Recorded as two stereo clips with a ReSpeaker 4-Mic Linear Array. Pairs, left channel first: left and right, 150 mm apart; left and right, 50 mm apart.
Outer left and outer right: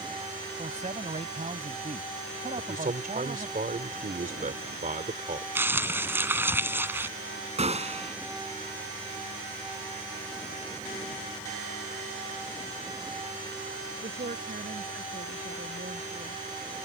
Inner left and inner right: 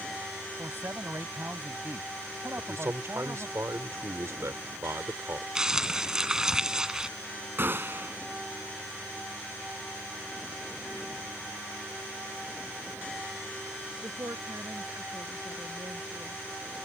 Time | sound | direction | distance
0.6 | a man speaking | 50° right (ahead or behind) | ?
2.6 | a man speaking | 65° right (ahead or behind) | ?
5.5 | crumpling | 15° right (ahead or behind) | ?
7.6 | a gunshot | 45° right (ahead or behind) | ?
14.0 | a woman speaking | 80° right | ?